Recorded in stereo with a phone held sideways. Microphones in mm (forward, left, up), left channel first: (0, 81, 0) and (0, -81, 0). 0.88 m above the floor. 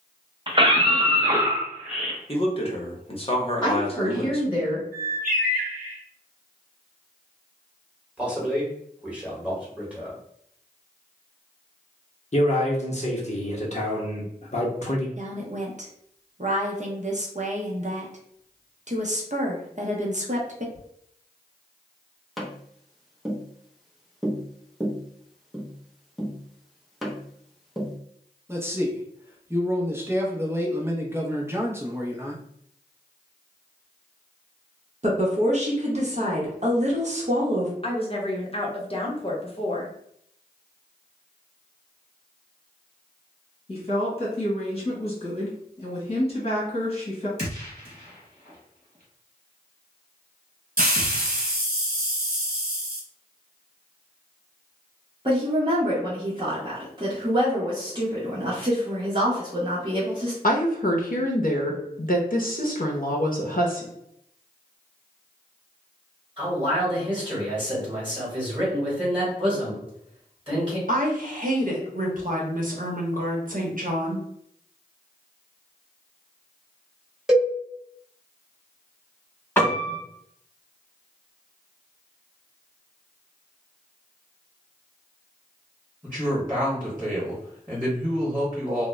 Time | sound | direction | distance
0.5 | a scream | 30° right (ahead or behind) | 0.9 m
2.3 | a man speaking | 40° left (ahead or behind) | 0.8 m
3.6 | a woman speaking | 30° left (ahead or behind) | 1.0 m
4.9 | a bird | 60° right (ahead or behind) | 1.0 m
8.2 | a man speaking | 5° right (ahead or behind) | 1.1 m
12.3 | a man speaking | 45° left (ahead or behind) | 0.7 m
15.2 | a woman speaking | 50° right (ahead or behind) | 0.6 m
20.8 | a squeak | 75° right (ahead or behind) | 0.9 m
22.4 | tapping | centre (ahead or behind) | 0.6 m
28.5 | a man speaking | 15° right (ahead or behind) | 0.6 m
35.0 | a woman speaking | 45° right (ahead or behind) | 0.7 m
37.8 | a woman speaking | 40° left (ahead or behind) | 0.7 m
43.7 | a woman speaking | 40° left (ahead or behind) | 1.3 m
47.4 | a gunshot | 45° left (ahead or behind) | 1.3 m
50.8 | a hiss | 65° right (ahead or behind) | 1.3 m
55.2 | a woman speaking | 30° right (ahead or behind) | 0.7 m
60.4 | a woman speaking | 60° left (ahead or behind) | 0.5 m
66.4 | a man speaking | 15° right (ahead or behind) | 1.3 m
70.9 | a woman speaking | 60° right (ahead or behind) | 0.8 m
77.3 | a cowbell | centre (ahead or behind) | 0.7 m
79.6 | a piano | 15° left (ahead or behind) | 0.7 m
86.0 | a woman speaking | 15° right (ahead or behind) | 1.2 m